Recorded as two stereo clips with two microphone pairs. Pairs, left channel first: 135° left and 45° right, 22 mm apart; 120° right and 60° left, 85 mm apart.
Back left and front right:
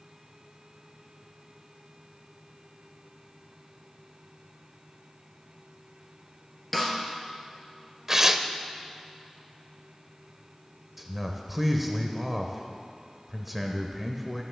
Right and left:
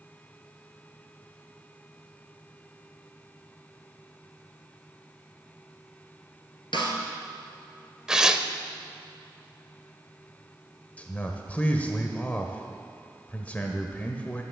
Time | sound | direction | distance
6.7 | a snare drum | 135° right | 2 m
8.1 | tearing paper | 20° right | 0.6 m
11.0 | a man speaking | 115° right | 0.8 m